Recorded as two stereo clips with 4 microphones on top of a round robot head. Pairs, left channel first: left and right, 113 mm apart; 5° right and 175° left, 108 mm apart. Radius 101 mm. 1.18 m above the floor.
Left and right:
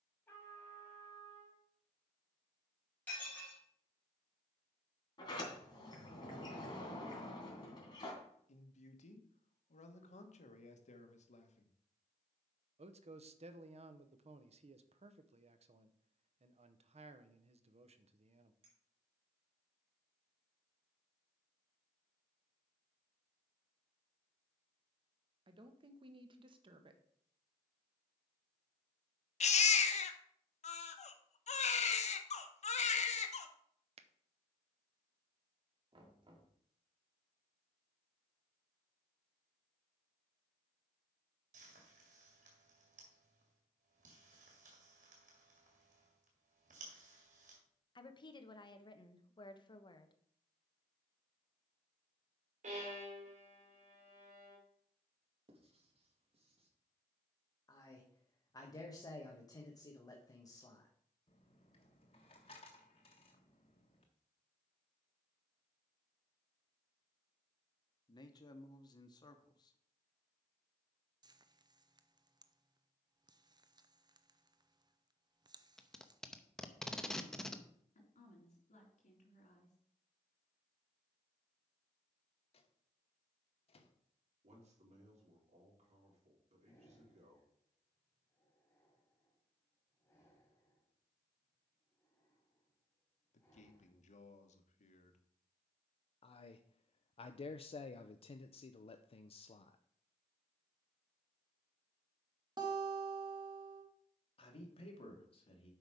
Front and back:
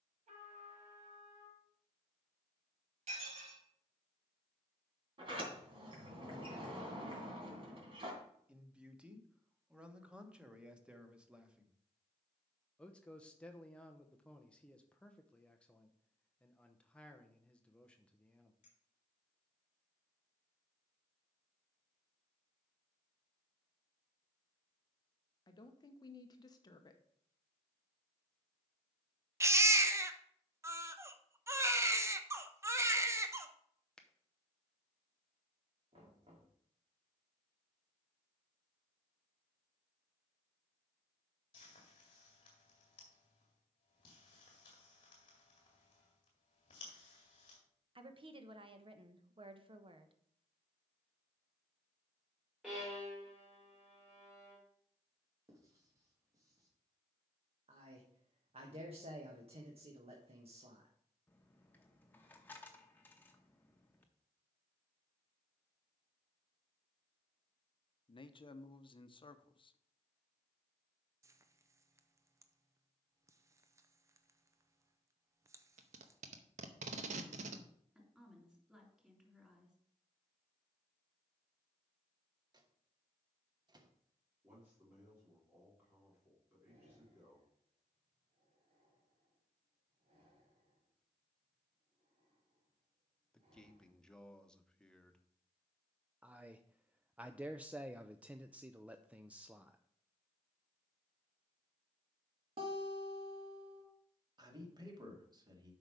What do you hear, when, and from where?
0.3 s a trumpet: 165° left, 5 m
3.1 s dishes clattering: 165° left, 4 m
5.2 s a sliding door: 140° left, 3 m
8.5 s a man speaking: 95° left, 1.4 m
12.8 s a man speaking: 85° right, 0.9 m
18.6 s a clink: 45° right, 2.5 m
25.5 s a woman speaking: 55° right, 1.0 m
29.4 s a baby crying: 110° left, 0.9 m
34.0 s a finger snap: 90° right, 0.7 m
35.9 s knocking: 135° right, 2.5 m
41.5 s frying: 60° right, 2.0 m
48.0 s a woman speaking: 140° left, 1.2 m
52.6 s a violin: 100° right, 4 m
55.5 s writing: 120° right, 2 m
57.7 s a man speaking: 145° left, 1.2 m
61.3 s a dropped coin: 60° left, 0.7 m
68.1 s a man speaking: 35° left, 0.8 m
71.2 s frying: 130° right, 0.7 m
75.8 s tape being pulled: 175° left, 0.8 m
78.0 s a woman speaking: 95° left, 3.5 m
82.5 s a microwave: 125° left, 1.2 m
84.4 s a man speaking: 105° right, 4 m
86.7 s breathing: 155° left, 2.5 m
93.3 s a man speaking: 80° left, 1.2 m
96.2 s a man speaking: 100° left, 0.5 m
102.6 s a guitar: 140° right, 2 m
104.4 s a man speaking: 125° left, 2.5 m